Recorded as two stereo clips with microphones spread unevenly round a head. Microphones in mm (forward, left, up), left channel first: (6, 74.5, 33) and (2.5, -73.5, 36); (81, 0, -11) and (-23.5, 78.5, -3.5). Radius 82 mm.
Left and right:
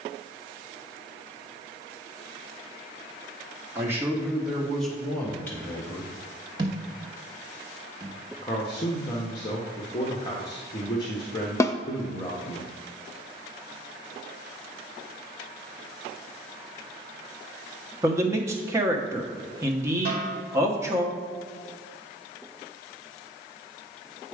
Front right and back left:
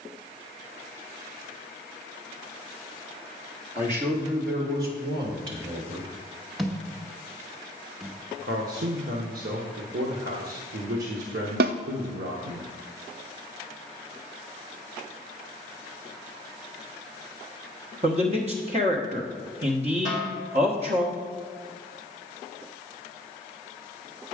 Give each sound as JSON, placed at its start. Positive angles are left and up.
{"t": 3.8, "sound": "a man speaking", "azimuth_deg": -165, "distance_m": 1.6}
{"t": 6.6, "sound": "a thud", "azimuth_deg": -135, "distance_m": 0.8}
{"t": 8.4, "sound": "a man speaking", "azimuth_deg": 155, "distance_m": 1.0}
{"t": 11.6, "sound": "a snare drum", "azimuth_deg": 160, "distance_m": 0.5}
{"t": 18.0, "sound": "a man speaking", "azimuth_deg": -165, "distance_m": 1.0}
{"t": 20.1, "sound": "a snare drum", "azimuth_deg": -145, "distance_m": 2.5}